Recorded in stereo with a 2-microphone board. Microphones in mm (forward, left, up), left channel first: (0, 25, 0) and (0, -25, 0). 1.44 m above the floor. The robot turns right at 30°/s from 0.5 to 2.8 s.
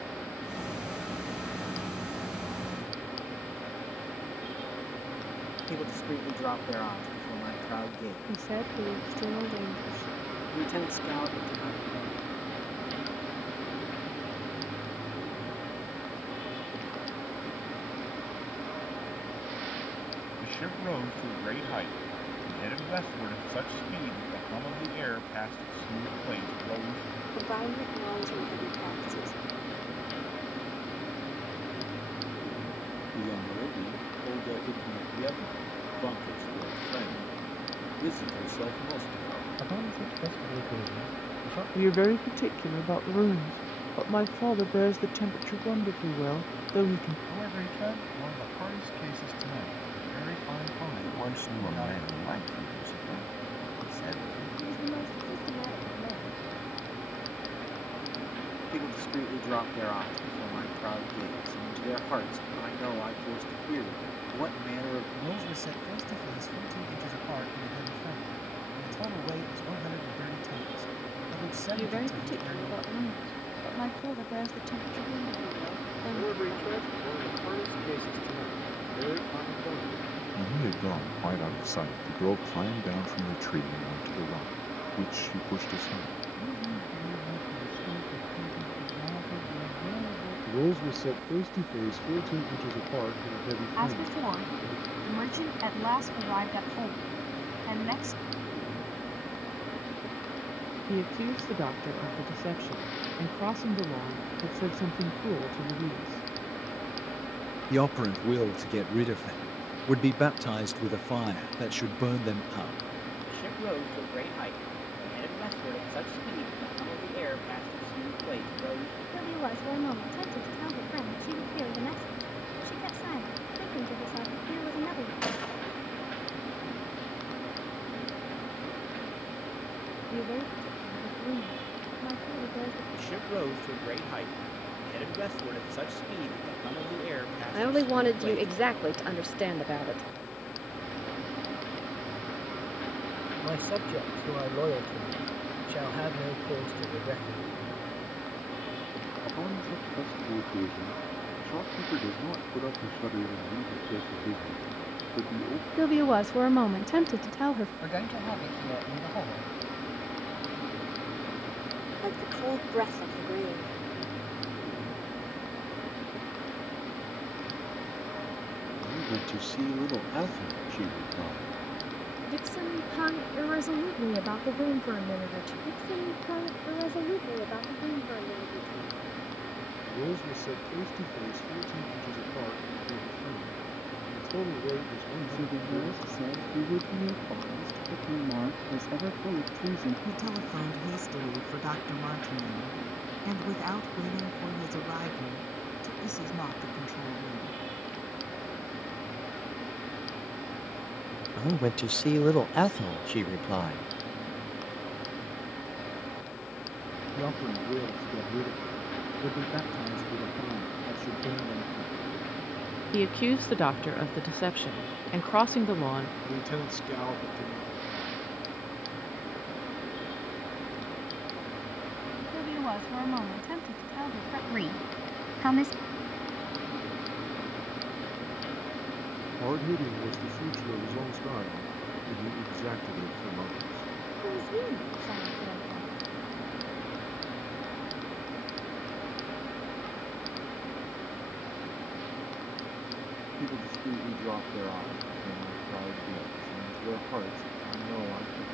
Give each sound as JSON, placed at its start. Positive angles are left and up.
{"t": 5.7, "sound": "a man speaking", "side_deg": 70}
{"t": 8.3, "sound": "a woman speaking", "side_deg": -75}
{"t": 10.5, "sound": "a man speaking", "side_deg": 55}
{"t": 20.4, "sound": "a man speaking", "side_deg": 25}
{"t": 27.4, "sound": "a woman speaking", "side_deg": 80}
{"t": 33.1, "sound": "a man speaking", "side_deg": 55}
{"t": 39.6, "sound": "a man speaking", "side_deg": -25}
{"t": 41.8, "sound": "a woman speaking", "side_deg": 55}
{"t": 47.3, "sound": "a man speaking", "side_deg": -25}
{"t": 50.9, "sound": "a man speaking", "side_deg": 55}
{"t": 54.6, "sound": "a woman speaking", "side_deg": 75}
{"t": 58.7, "sound": "a man speaking", "side_deg": 25}
{"t": 65.2, "sound": "a man speaking", "side_deg": -75}
{"t": 71.7, "sound": "a woman speaking", "side_deg": 20}
{"t": 76.1, "sound": "a man speaking", "side_deg": 30}
{"t": 80.4, "sound": "a man speaking", "side_deg": 70}
{"t": 86.4, "sound": "a man speaking", "side_deg": 25}
{"t": 90.5, "sound": "a man speaking", "side_deg": 0}
{"t": 93.8, "sound": "a woman speaking", "side_deg": -65}
{"t": 100.9, "sound": "a woman speaking", "side_deg": -70}
{"t": 107.7, "sound": "a man speaking", "side_deg": 0}
{"t": 113.3, "sound": "a man speaking", "side_deg": 35}
{"t": 119.1, "sound": "a woman speaking", "side_deg": 45}
{"t": 125.2, "sound": "a gunshot", "side_deg": 20}
{"t": 130.1, "sound": "a woman speaking", "side_deg": 40}
{"t": 132.9, "sound": "a man speaking", "side_deg": 0}
{"t": 137.5, "sound": "a woman speaking", "side_deg": -25}
{"t": 143.4, "sound": "a man speaking", "side_deg": -35}
{"t": 149.2, "sound": "a man speaking", "side_deg": 35}
{"t": 155.8, "sound": "a woman speaking", "side_deg": 5}
{"t": 157.8, "sound": "a man speaking", "side_deg": 25}
{"t": 162.0, "sound": "a woman speaking", "side_deg": -60}
{"t": 168.8, "sound": "a man speaking", "side_deg": 10}
{"t": 172.3, "sound": "a woman speaking", "side_deg": -15}
{"t": 175.7, "sound": "a woman speaking", "side_deg": 50}
{"t": 179.9, "sound": "a man speaking", "side_deg": 55}
{"t": 185.2, "sound": "a woman speaking", "side_deg": -70}
{"t": 190.1, "sound": "a woman speaking", "side_deg": -70}
{"t": 196.0, "sound": "a woman speaking", "side_deg": 60}
{"t": 201.4, "sound": "a man speaking", "side_deg": 20}
{"t": 207.2, "sound": "a man speaking", "side_deg": 10}
{"t": 212.9, "sound": "a woman speaking", "side_deg": 35}
{"t": 216.2, "sound": "a man speaking", "side_deg": 20}
{"t": 222.3, "sound": "a woman speaking", "side_deg": -35}
{"t": 224.5, "sound": "a woman speaking", "side_deg": -15}
{"t": 229.4, "sound": "a man speaking", "side_deg": -60}
{"t": 234.2, "sound": "a woman speaking", "side_deg": -55}
{"t": 243.4, "sound": "a man speaking", "side_deg": -65}